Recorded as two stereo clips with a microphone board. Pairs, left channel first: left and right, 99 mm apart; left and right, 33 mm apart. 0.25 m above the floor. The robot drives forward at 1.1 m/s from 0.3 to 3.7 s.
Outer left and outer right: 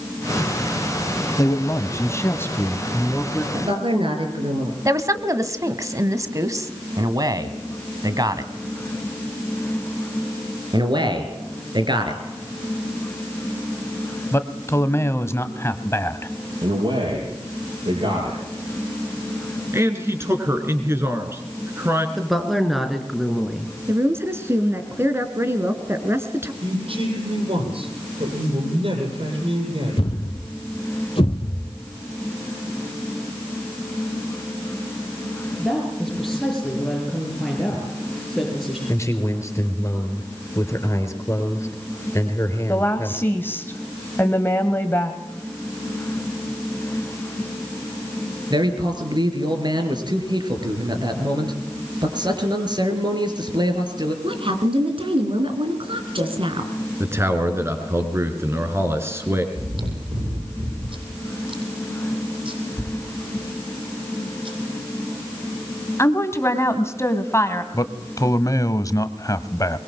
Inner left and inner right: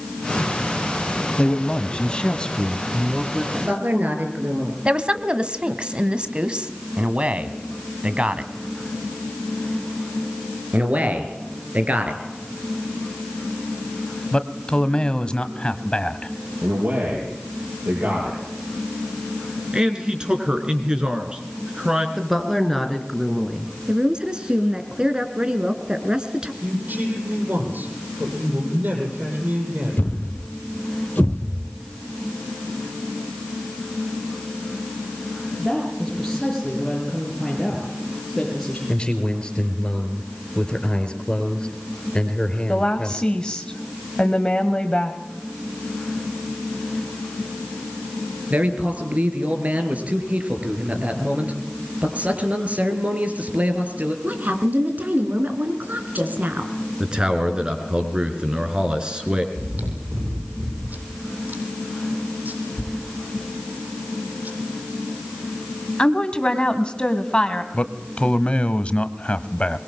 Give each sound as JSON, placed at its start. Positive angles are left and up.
{"t": 1.4, "sound": "a man speaking", "side_deg": 40, "distance_m": 1.2}
{"t": 3.5, "sound": "a woman speaking", "side_deg": -65, "distance_m": 5.0}
{"t": 4.8, "sound": "a woman speaking", "side_deg": -35, "distance_m": 1.4}
{"t": 7.0, "sound": "a man speaking", "side_deg": -40, "distance_m": 1.7}
{"t": 10.7, "sound": "a man speaking", "side_deg": -50, "distance_m": 4.0}
{"t": 14.3, "sound": "a man speaking", "side_deg": 30, "distance_m": 1.3}
{"t": 16.6, "sound": "a man speaking", "side_deg": -55, "distance_m": 7.0}
{"t": 19.7, "sound": "a man speaking", "side_deg": -25, "distance_m": 3.5}
{"t": 22.2, "sound": "a woman speaking", "side_deg": 0, "distance_m": 3.0}
{"t": 23.9, "sound": "a woman speaking", "side_deg": -25, "distance_m": 2.5}
{"t": 26.6, "sound": "a man speaking", "side_deg": -70, "distance_m": 10.0}
{"t": 30.0, "sound": "a thud", "side_deg": 70, "distance_m": 1.5}
{"t": 35.6, "sound": "a woman speaking", "side_deg": 5, "distance_m": 5.5}
{"t": 38.9, "sound": "a man speaking", "side_deg": 30, "distance_m": 4.5}
{"t": 42.7, "sound": "a woman speaking", "side_deg": 25, "distance_m": 1.4}
{"t": 48.5, "sound": "a man speaking", "side_deg": -50, "distance_m": 4.5}
{"t": 54.2, "sound": "a woman speaking", "side_deg": -65, "distance_m": 4.0}
{"t": 57.0, "sound": "a man speaking", "side_deg": -25, "distance_m": 4.0}
{"t": 59.5, "sound": "chewing", "side_deg": -60, "distance_m": 8.0}
{"t": 66.0, "sound": "a woman speaking", "side_deg": 30, "distance_m": 2.0}
{"t": 67.7, "sound": "a man speaking", "side_deg": 40, "distance_m": 1.1}